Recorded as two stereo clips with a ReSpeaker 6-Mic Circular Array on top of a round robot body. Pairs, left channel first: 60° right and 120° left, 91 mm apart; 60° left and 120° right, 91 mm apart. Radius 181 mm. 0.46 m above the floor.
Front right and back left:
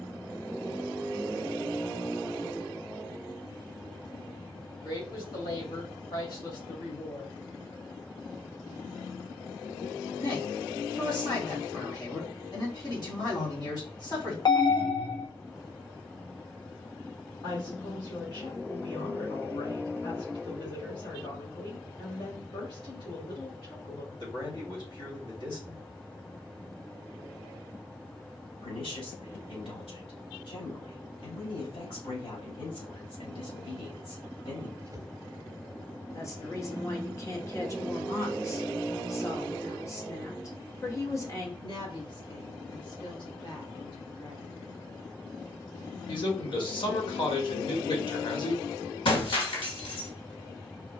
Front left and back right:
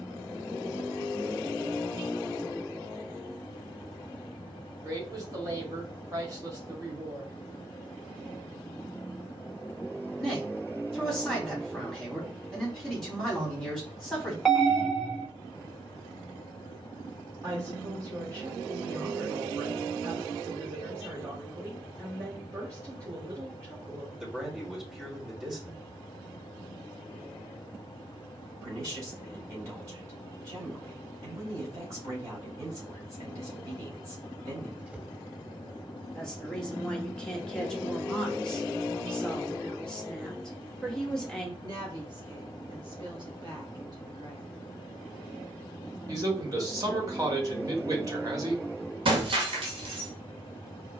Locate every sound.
4.8 s a woman speaking: 80° right, 2 m
10.2 s a man speaking: 35° right, 2.5 m
14.4 s an alarm: 30° right, 1.4 m
17.4 s a woman speaking: 60° right, 2.5 m
24.2 s a man speaking: 35° right, 2.5 m
28.6 s a woman speaking: 70° right, 2.5 m
34.8 s a whoosh: 165° left, 0.9 m
36.1 s a woman speaking: 20° right, 1.5 m
41.6 s a woman speaking: 85° right, 2.5 m
46.1 s a man speaking: 75° right, 1.6 m
49.0 s breaking glass: 90° right, 1.0 m